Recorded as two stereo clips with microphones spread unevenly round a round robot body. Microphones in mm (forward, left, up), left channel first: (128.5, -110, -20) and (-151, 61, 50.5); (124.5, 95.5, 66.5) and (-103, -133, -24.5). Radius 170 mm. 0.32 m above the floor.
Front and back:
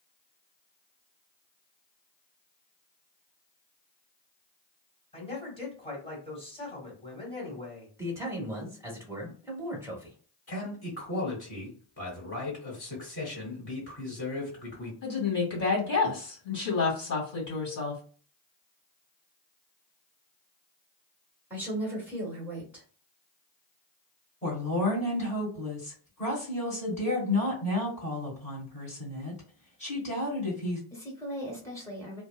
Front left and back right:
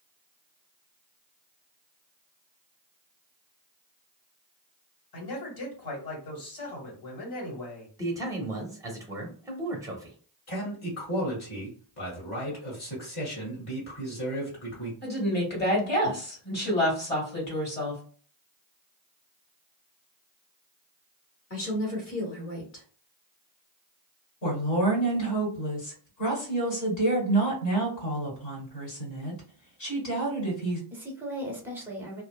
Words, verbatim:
I never did quite like those settlement women anyway. The Italian was, as it were, a war trophy. Can equality by the right of succession be preserved between... I didn't make a bad guess, and she laughed softly to herself. I shall never feel her weight. Forlorn and hopeless, Graciosa dared not now call upon Percinet. She doubted if he... The sequelae especially are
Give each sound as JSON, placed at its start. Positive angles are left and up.
{"t": 5.1, "sound": "a man speaking", "azimuth_deg": 30, "distance_m": 1.6}
{"t": 8.0, "sound": "a man speaking", "azimuth_deg": -110, "distance_m": 0.9}
{"t": 10.5, "sound": "a man speaking", "azimuth_deg": 0, "distance_m": 1.8}
{"t": 15.0, "sound": "a woman speaking", "azimuth_deg": -20, "distance_m": 2.0}
{"t": 21.5, "sound": "a woman speaking", "azimuth_deg": 40, "distance_m": 1.3}
{"t": 24.4, "sound": "a woman speaking", "azimuth_deg": 15, "distance_m": 1.8}
{"t": 30.9, "sound": "a woman speaking", "azimuth_deg": -85, "distance_m": 1.0}